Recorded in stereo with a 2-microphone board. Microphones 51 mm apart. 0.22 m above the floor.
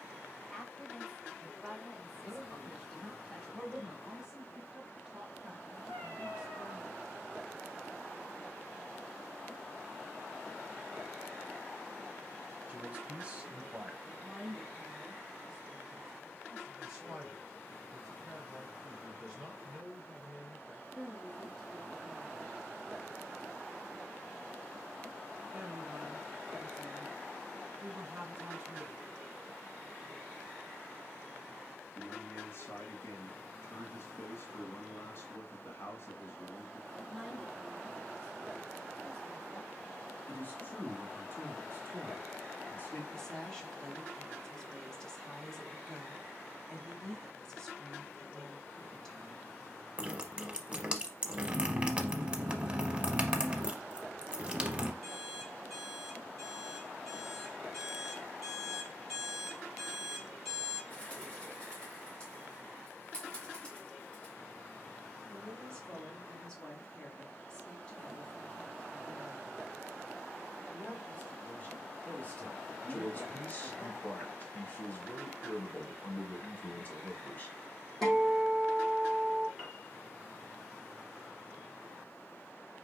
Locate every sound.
0.5 s a woman speaking: 20° left (ahead or behind), 1.0 m; by 3.2 s 5° right (ahead or behind), 2 m
2.2 s a man speaking: 10° left (ahead or behind), 1.3 m
4.0 s a woman speaking: 20° right (ahead or behind), 1.3 m
5.9 s a cat meowing: 45° left (ahead or behind), 1.4 m
12.7 s a man speaking: 30° right (ahead or behind), 1.1 m
14.0 s a woman speaking: 5° right (ahead or behind), 2.5 m
16.8 s a man speaking: 5° right (ahead or behind), 3.5 m
20.9 s a woman speaking: centre (ahead or behind), 3 m
25.5 s a woman speaking: 25° right (ahead or behind), 1.6 m
31.9 s a man speaking: 50° left (ahead or behind), 1.7 m
36.9 s a woman speaking: 15° left (ahead or behind), 3.5 m
40.3 s a man speaking: 40° left (ahead or behind), 1.9 m
43.1 s a woman speaking: 5° left (ahead or behind), 1.0 m
50.0 s dripping: 20° right (ahead or behind), 0.8 m
55.0 s an alarm clock: centre (ahead or behind), 3 m
60.9 s a bird: 20° left (ahead or behind), 2.5 m
65.3 s a woman speaking: 15° left (ahead or behind), 2 m
70.7 s a man speaking: 25° left (ahead or behind), 1.8 m
72.9 s a man speaking: 35° left (ahead or behind), 1.5 m
78.0 s a guitar: 5° left (ahead or behind), 2.5 m
79.6 s a piano: centre (ahead or behind), 1.6 m